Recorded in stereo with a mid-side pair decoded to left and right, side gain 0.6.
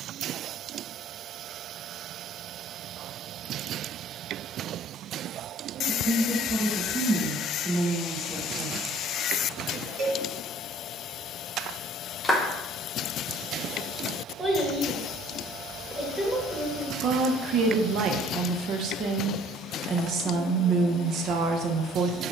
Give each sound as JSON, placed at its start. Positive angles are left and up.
{"t": 5.9, "sound": "a woman speaking", "azimuth_deg": -35, "distance_m": 1.9}
{"t": 10.0, "sound": "a cowbell", "azimuth_deg": -55, "distance_m": 0.9}
{"t": 12.2, "sound": "a clap", "azimuth_deg": 10, "distance_m": 0.8}
{"t": 14.4, "sound": "a child speaking", "azimuth_deg": -5, "distance_m": 1.2}
{"t": 17.0, "sound": "a woman speaking", "azimuth_deg": -55, "distance_m": 0.6}